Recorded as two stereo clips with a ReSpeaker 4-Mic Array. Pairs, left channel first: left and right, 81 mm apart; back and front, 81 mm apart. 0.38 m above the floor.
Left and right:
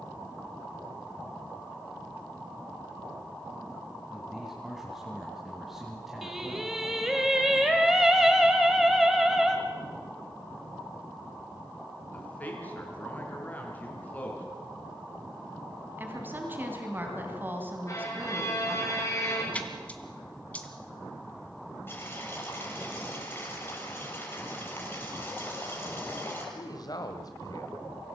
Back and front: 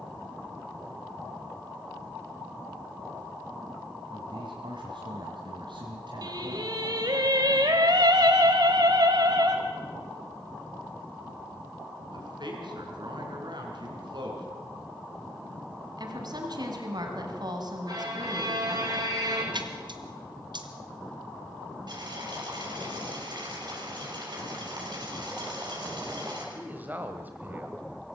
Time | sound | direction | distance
4.1 | a man speaking | 5° right | 2.5 m
6.2 | singing | 5° right | 2.5 m
12.1 | a man speaking | 20° left | 4.5 m
16.0 | a woman speaking | 25° right | 3 m
17.9 | a violin | 35° left | 4.5 m
19.5 | a splash | 15° left | 1.8 m
21.9 | boiling | 25° left | 6.5 m
26.6 | a woman speaking | 65° left | 1.5 m